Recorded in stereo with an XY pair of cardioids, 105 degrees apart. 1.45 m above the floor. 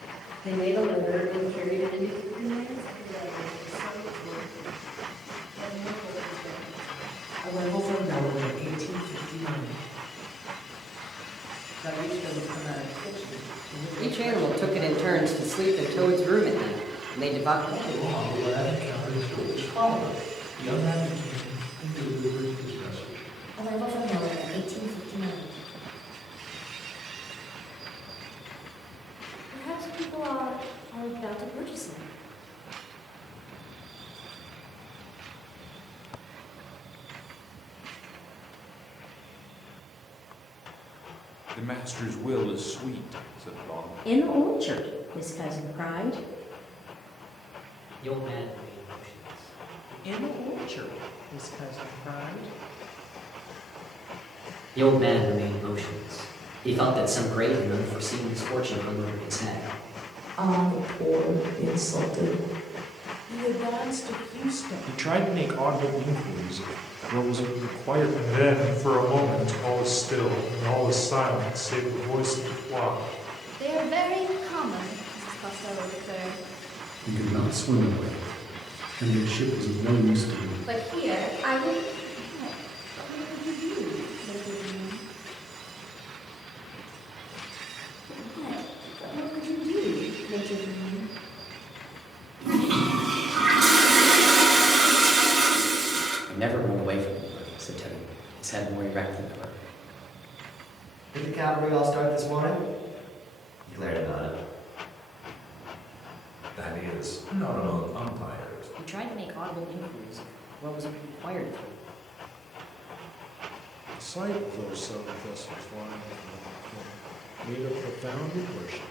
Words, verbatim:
They made a litter and carried it into the community. Arrivals on Delaware, eighteen fifty-nine. Each animal took it in turns to sleep in Toad's room at night, and they divided. Oh, the lad encountered Toad's father. The young man came and delivered his message. Arrivals on Delaware, eighteen fifty-nine. Perhaps people are, are about to purchase it. The master's will is sweet, said the dog. In the orchard, his cousin cried. The old man made motions. In the orchard, his cousin cried. The old man remained motionless. He thought that some great and unforeseen misfortune hung over his head. Ah, the poor, insulted. He advanced to Houston. He tried to make audible inquiries. What was required? And then, for a moment, all is still, and all is silent, save the voice of the flock. They are very common, Missus Costello declared. He could not swim away, and their ship was of no use to him. But here, I would... What would you do? What? What would you do, Major Green? Never run away from the bird, said Teddy, his head more erect than ever. Did the cavalry all start this morning? He glared about it. That is not an old umpire. He tried to make audible inquiries. What was required of him? The sight of those seven vessels flying made a profound impression.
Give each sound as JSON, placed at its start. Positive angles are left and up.
{"t": 0.4, "sound": "a woman speaking", "azimuth_deg": 50, "distance_m": 1.0}
{"t": 2.3, "sound": "a woman speaking", "azimuth_deg": -35, "distance_m": 1.8}
{"t": 7.4, "sound": "a woman speaking", "azimuth_deg": 25, "distance_m": 1.4}
{"t": 11.8, "sound": "a man speaking", "azimuth_deg": 25, "distance_m": 1.3}
{"t": 14.0, "sound": "a man speaking", "azimuth_deg": -25, "distance_m": 0.8}
{"t": 17.7, "sound": "a man speaking", "azimuth_deg": -45, "distance_m": 1.6}
{"t": 23.6, "sound": "a woman speaking", "azimuth_deg": -10, "distance_m": 1.4}
{"t": 29.5, "sound": "a woman speaking", "azimuth_deg": 30, "distance_m": 1.0}
{"t": 41.6, "sound": "a man speaking", "azimuth_deg": 10, "distance_m": 0.6}
{"t": 44.0, "sound": "a woman speaking", "azimuth_deg": 30, "distance_m": 0.5}
{"t": 48.0, "sound": "a man speaking", "azimuth_deg": 20, "distance_m": 1.3}
{"t": 50.0, "sound": "a woman speaking", "azimuth_deg": 65, "distance_m": 0.8}
{"t": 54.8, "sound": "a man speaking", "azimuth_deg": -25, "distance_m": 1.3}
{"t": 60.4, "sound": "a woman speaking", "azimuth_deg": -25, "distance_m": 1.4}
{"t": 63.3, "sound": "a woman speaking", "azimuth_deg": 40, "distance_m": 0.8}
{"t": 64.9, "sound": "a man speaking", "azimuth_deg": -40, "distance_m": 0.6}
{"t": 68.2, "sound": "a man speaking", "azimuth_deg": 25, "distance_m": 0.8}
{"t": 73.6, "sound": "a woman speaking", "azimuth_deg": -55, "distance_m": 0.7}
{"t": 77.1, "sound": "a man speaking", "azimuth_deg": -50, "distance_m": 0.9}
{"t": 80.7, "sound": "a woman speaking", "azimuth_deg": -30, "distance_m": 1.5}
{"t": 82.0, "sound": "a woman speaking", "azimuth_deg": -60, "distance_m": 0.8}
{"t": 88.1, "sound": "a woman speaking", "azimuth_deg": 25, "distance_m": 0.9}
{"t": 92.4, "sound": "a toilet flushing", "azimuth_deg": -55, "distance_m": 0.9}
{"t": 96.3, "sound": "a man speaking", "azimuth_deg": 0, "distance_m": 1.0}
{"t": 101.1, "sound": "a man speaking", "azimuth_deg": -30, "distance_m": 1.7}
{"t": 106.6, "sound": "a man speaking", "azimuth_deg": 20, "distance_m": 1.5}
{"t": 108.8, "sound": "a man speaking", "azimuth_deg": -10, "distance_m": 0.7}
{"t": 114.0, "sound": "a man speaking", "azimuth_deg": -15, "distance_m": 0.6}